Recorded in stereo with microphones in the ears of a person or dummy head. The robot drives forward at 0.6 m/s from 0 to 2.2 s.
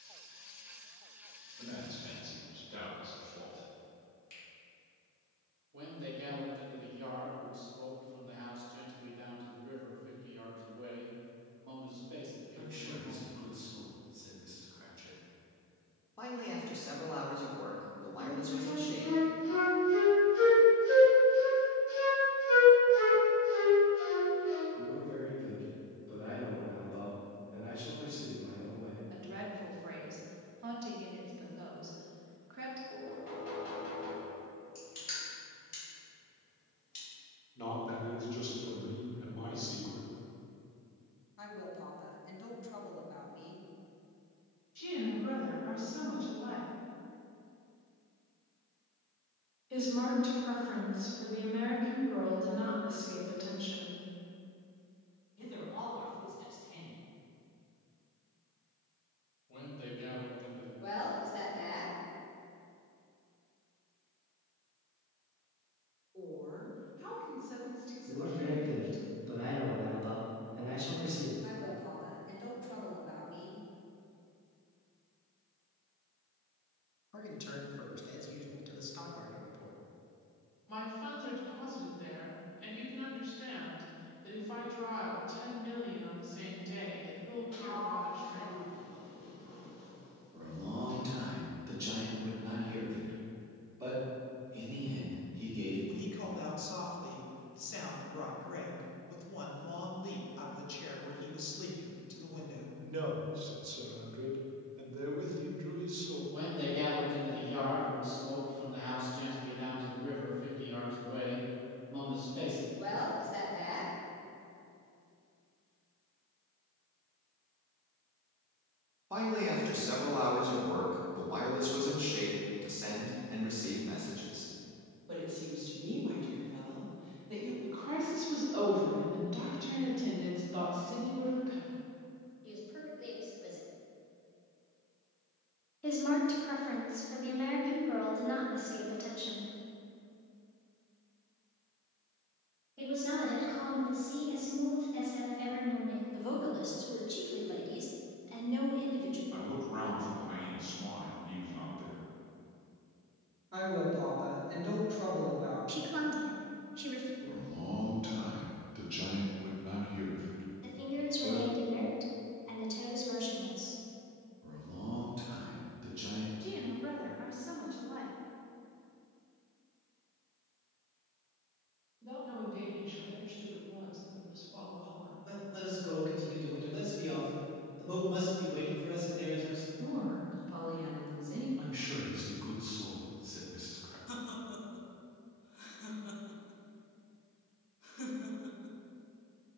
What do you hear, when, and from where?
1.6 s a man speaking: 60° right (ahead or behind), 1.2 m; by 3.7 s 45° right (ahead or behind), 1.4 m
4.3 s a finger snap: 55° left (ahead or behind), 1.1 m
5.7 s a man speaking: 65° right (ahead or behind), 0.7 m
12.6 s a man speaking: 65° right (ahead or behind), 1.0 m
16.2 s a man speaking: 10° left (ahead or behind), 0.5 m
18.2 s a flute: 50° left (ahead or behind), 0.9 m
24.7 s a man speaking: 10° left (ahead or behind), 1.1 m
29.1 s a woman speaking: 60° right (ahead or behind), 0.5 m
32.9 s knocking: 10° right (ahead or behind), 1.2 m
34.8 s crushing: 30° left (ahead or behind), 1.0 m
37.5 s a man speaking: 20° left (ahead or behind), 0.8 m
41.4 s a woman speaking: 70° left (ahead or behind), 0.6 m
44.8 s a woman speaking: 40° left (ahead or behind), 1.3 m
49.7 s a woman speaking: centre (ahead or behind), 1.4 m
55.4 s a man speaking: 40° left (ahead or behind), 1.5 m
59.5 s a man speaking: 40° left (ahead or behind), 0.8 m
60.8 s a woman speaking: 35° left (ahead or behind), 1.8 m
66.1 s a woman speaking: 5° right (ahead or behind), 1.6 m
68.1 s a man speaking: 75° right (ahead or behind), 1.1 m
71.4 s a woman speaking: 45° left (ahead or behind), 1.3 m
77.1 s a man speaking: 65° left (ahead or behind), 0.6 m
80.7 s a woman speaking: 5° left (ahead or behind), 1.7 m
87.5 s a sliding door: 5° left (ahead or behind), 1.7 m
90.3 s a man speaking: 30° right (ahead or behind), 0.8 m
95.9 s a man speaking: 55° left (ahead or behind), 0.7 m
102.8 s a man speaking: 85° right, 0.5 m
106.3 s a man speaking: 25° right (ahead or behind), 1.4 m
112.8 s a woman speaking: 45° left (ahead or behind), 1.9 m
119.1 s a man speaking: 20° right (ahead or behind), 0.7 m
125.1 s a woman speaking: 40° right (ahead or behind), 1.4 m
127.6 s a woman speaking: 40° right (ahead or behind), 0.7 m
132.4 s a woman speaking: 5° right (ahead or behind), 0.8 m
135.8 s a woman speaking: 5° left (ahead or behind), 0.6 m
142.8 s a woman speaking: 25° right (ahead or behind), 1.0 m
146.1 s a woman speaking: 25° left (ahead or behind), 0.6 m
149.3 s a man speaking: 30° left (ahead or behind), 1.9 m
153.5 s a woman speaking: 40° right (ahead or behind), 1.0 m
155.7 s a woman speaking: 55° right (ahead or behind), 0.5 m
157.2 s a man speaking: 45° right (ahead or behind), 0.7 m
160.6 s a woman speaking: 60° left (ahead or behind), 1.0 m
164.4 s a man speaking: 70° right (ahead or behind), 0.6 m
166.4 s a woman speaking: 15° right (ahead or behind), 0.6 m
172.0 s a woman speaking: 15° right (ahead or behind), 1.2 m
175.2 s a man speaking: 15° left (ahead or behind), 1.2 m
179.8 s a woman speaking: 80° right, 0.6 m
181.6 s a man speaking: 20° right (ahead or behind), 0.8 m
184.1 s laughter: 70° left (ahead or behind), 0.6 m